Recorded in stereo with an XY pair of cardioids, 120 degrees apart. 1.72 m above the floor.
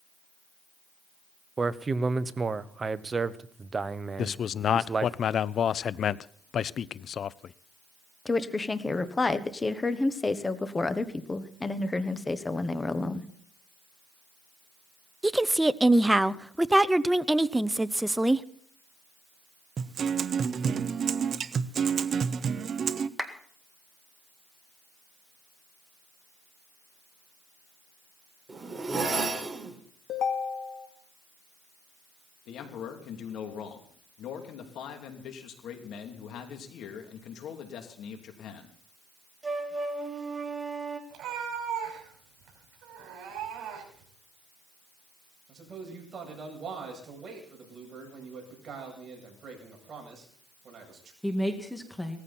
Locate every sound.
1.6 s a man speaking: 25° right, 1.0 m
4.2 s a man speaking: 45° left, 0.6 m
8.2 s a woman speaking: 15° left, 1.3 m
15.2 s a woman speaking: 10° right, 0.7 m
19.8 s a guitar: 45° right, 0.8 m
23.2 s a clap: 5° left, 1.9 m
28.5 s a zipper: 20° right, 5 m
30.1 s a ringtone: 65° left, 2 m
32.5 s a man speaking: 65° left, 3 m
39.4 s a flute: 20° right, 2 m
41.1 s a cat meowing: 60° right, 7 m
45.5 s a man speaking: 40° right, 8 m
51.2 s a woman speaking: 5° left, 2 m